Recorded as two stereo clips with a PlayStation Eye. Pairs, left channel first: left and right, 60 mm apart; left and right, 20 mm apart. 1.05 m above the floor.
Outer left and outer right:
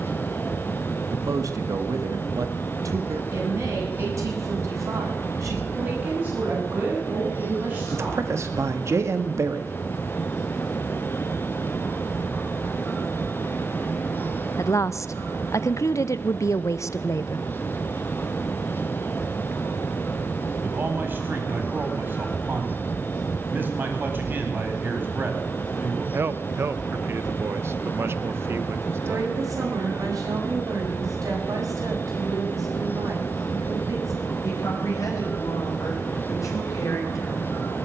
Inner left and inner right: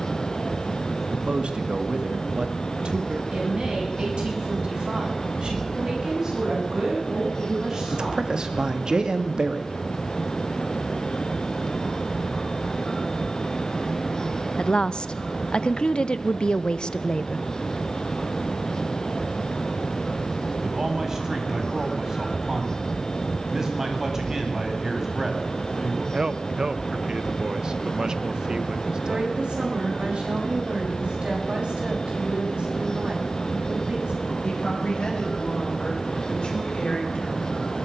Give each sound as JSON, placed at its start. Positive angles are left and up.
{"t": 1.1, "sound": "a man speaking", "side_deg": -70, "distance_m": 1.8}
{"t": 3.3, "sound": "a woman speaking", "side_deg": -60, "distance_m": 8.0}
{"t": 5.7, "sound": "a woman speaking", "side_deg": -40, "distance_m": 9.0}
{"t": 7.9, "sound": "a man speaking", "side_deg": -50, "distance_m": 1.8}
{"t": 14.6, "sound": "a woman speaking", "side_deg": 60, "distance_m": 0.7}
{"t": 20.6, "sound": "a man speaking", "side_deg": -30, "distance_m": 4.0}
{"t": 26.1, "sound": "a man speaking", "side_deg": -45, "distance_m": 0.9}
{"t": 29.0, "sound": "a woman speaking", "side_deg": -75, "distance_m": 8.5}
{"t": 34.4, "sound": "a woman speaking", "side_deg": 70, "distance_m": 6.0}